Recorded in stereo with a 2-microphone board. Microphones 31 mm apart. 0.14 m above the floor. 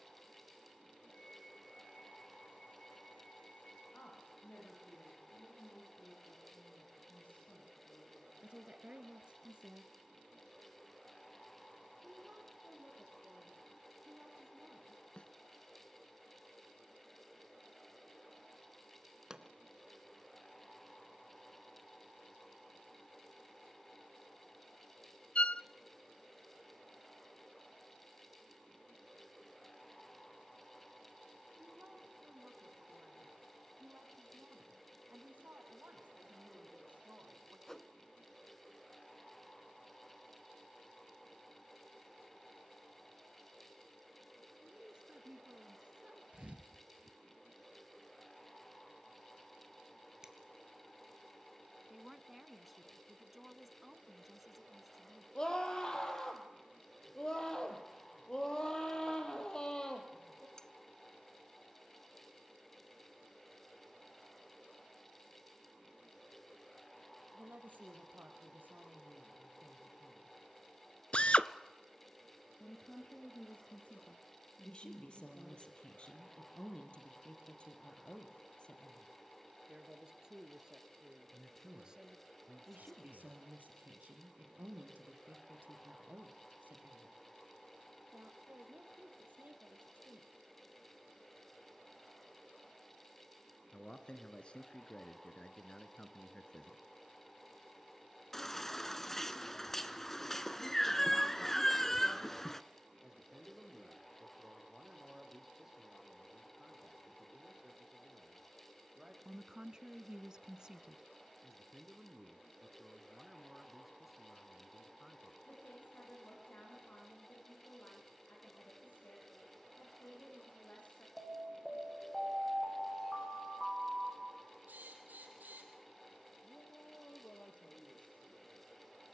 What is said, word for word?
It is very much considered. They weren't there yesterday, but the door was open just as it was today. The legacy of a part will dishonor you and kill the king. On the contrary, he was conceited. We should be so on this occasion, if only to be faithful to our oath, said Anne. Arabella too were set free. Mature. We should be so on this occasion, if only to be faithful to our oath, said Anne. Well, there is no proof that slavery is extinct. How often have I since regretted that I did not accompany her thither. As the pendulum moves, if there is one or more of these twisting rod ends in contact with the inner surface of the ring, right. On the contrary, he was conceited. As the pendulum moves, it throws one or more of these twisting rod ends into contact. The face that would look down upon him with equal light at the head of the staircase had faded into less circle. Well, what I tell you is true.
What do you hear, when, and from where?
1.1 s a flute: 40° left (ahead or behind), 7.5 m
3.9 s a woman speaking: 75° left (ahead or behind), 9.5 m
8.4 s a woman speaking: 35° right (ahead or behind), 1.9 m
12.0 s a woman speaking: 20° right (ahead or behind), 4.5 m
15.2 s a snare drum: 40° left (ahead or behind), 0.9 m
19.3 s a pop: 20° right (ahead or behind), 2 m
25.4 s a violin: 45° left (ahead or behind), 0.5 m
31.6 s a woman speaking: 55° right (ahead or behind), 8.5 m
37.7 s a whoosh: 15° left (ahead or behind), 1.1 m
44.6 s a woman speaking: 30° right (ahead or behind), 1.3 m
46.3 s a thud: 40° right (ahead or behind), 0.6 m
50.2 s a finger snap: 20° right (ahead or behind), 2.5 m
51.9 s a woman speaking: centre (ahead or behind), 1.2 m
55.4 s a scream: 25° left (ahead or behind), 5 m
60.6 s cutlery clinking: 25° left (ahead or behind), 0.7 m
67.3 s a woman speaking: 75° right (ahead or behind), 4 m
71.1 s a drill: 40° left (ahead or behind), 0.6 m
72.6 s a woman speaking: 45° left (ahead or behind), 2.5 m
74.6 s a woman speaking: 35° left (ahead or behind), 4 m
79.7 s a man speaking: 25° right (ahead or behind), 2 m
81.3 s a man speaking: 10° left (ahead or behind), 1.6 m
82.7 s a woman speaking: 65° right (ahead or behind), 3.5 m
88.1 s a woman speaking: 75° right (ahead or behind), 4.5 m
93.7 s a man speaking: 35° left (ahead or behind), 1.9 m
98.3 s a baby crying: 10° left (ahead or behind), 1.1 m
103.0 s a man speaking: 10° right (ahead or behind), 5 m
109.2 s a woman speaking: 25° right (ahead or behind), 1.2 m
111.4 s a man speaking: centre (ahead or behind), 1.6 m
115.5 s a woman speaking: 85° left, 9.5 m
121.2 s an alarm: 15° left (ahead or behind), 6 m
124.7 s a drill: 70° right (ahead or behind), 4.5 m
126.4 s a woman speaking: 60° left (ahead or behind), 3 m